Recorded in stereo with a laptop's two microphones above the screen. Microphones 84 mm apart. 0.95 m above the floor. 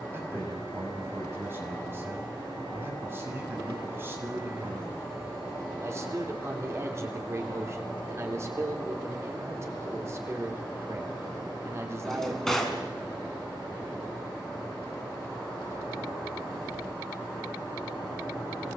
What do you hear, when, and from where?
0.1 s a man speaking: 30° right (ahead or behind), 7.5 m
5.8 s a man speaking: 35° right (ahead or behind), 3.5 m
12.0 s a drawer: 5° left (ahead or behind), 5 m